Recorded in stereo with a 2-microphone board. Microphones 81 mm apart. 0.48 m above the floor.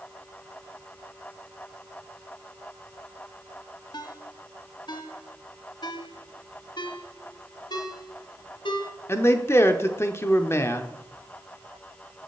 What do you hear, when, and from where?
3.9 s a ringtone: 65° left (ahead or behind), 1.1 m
9.1 s a man speaking: 30° left (ahead or behind), 1.0 m